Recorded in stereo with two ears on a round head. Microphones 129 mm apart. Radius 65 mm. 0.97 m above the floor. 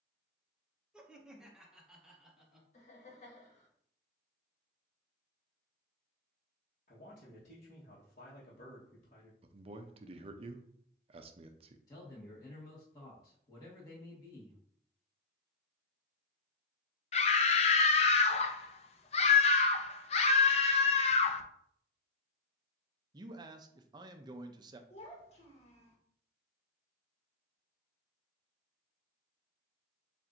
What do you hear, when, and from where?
0.9 s laughter: 5° right (ahead or behind), 0.8 m
2.7 s laughter: 50° left (ahead or behind), 1.4 m
6.9 s a man speaking: 55° left (ahead or behind), 1.2 m
9.4 s a man speaking: 40° right (ahead or behind), 0.5 m
11.9 s a man speaking: 25° left (ahead or behind), 1.3 m
17.1 s a scream: 45° left (ahead or behind), 0.6 m
23.1 s a man speaking: 30° right (ahead or behind), 0.5 m
24.9 s a child speaking: 45° left (ahead or behind), 1.8 m